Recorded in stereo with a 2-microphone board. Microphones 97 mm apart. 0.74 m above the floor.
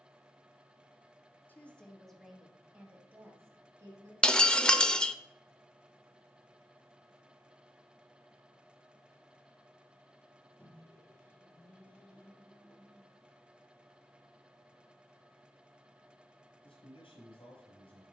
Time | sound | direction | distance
1.5 | a woman speaking | 20° left (ahead or behind) | 1.3 m
4.2 | breaking glass | 10° left (ahead or behind) | 0.5 m
10.6 | a microwave | 15° left (ahead or behind) | 1.6 m
16.6 | a man speaking | 75° left (ahead or behind) | 5.5 m